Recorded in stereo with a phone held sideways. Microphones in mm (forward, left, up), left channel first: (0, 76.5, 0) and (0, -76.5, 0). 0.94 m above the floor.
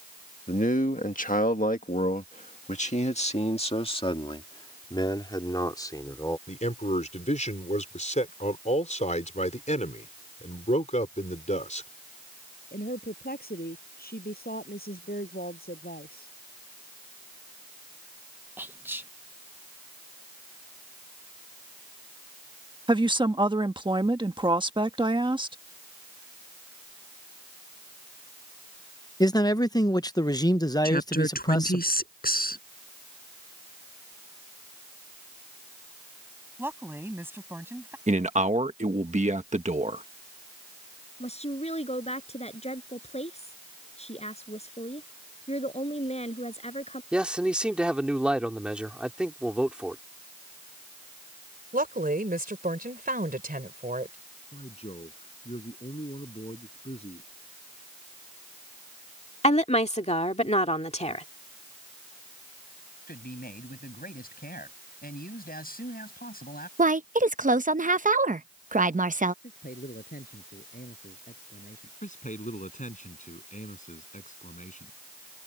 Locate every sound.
0.5 s a man speaking: 55° left (ahead or behind); by 6.4 s 20° left (ahead or behind)
6.5 s a man speaking: 50° left (ahead or behind)
12.7 s a woman speaking: 80° left
18.6 s whispering: 15° right (ahead or behind)
22.9 s a woman speaking: 30° right (ahead or behind)
29.2 s a man speaking: 25° left (ahead or behind)
30.8 s a woman speaking: 75° left (ahead or behind)
36.6 s a woman speaking: 15° right (ahead or behind)
38.1 s a man speaking: 50° right (ahead or behind)
41.2 s a woman speaking: 45° left (ahead or behind)
47.1 s a man speaking: 5° right (ahead or behind)
51.7 s a woman speaking: 70° right (ahead or behind)
54.5 s a man speaking: 40° left (ahead or behind)
59.4 s a woman speaking: 45° left (ahead or behind)
63.1 s a man speaking: 75° left (ahead or behind)
66.8 s a woman speaking: 60° right (ahead or behind)
69.4 s a man speaking: 70° left (ahead or behind)
72.0 s a man speaking: 55° left (ahead or behind)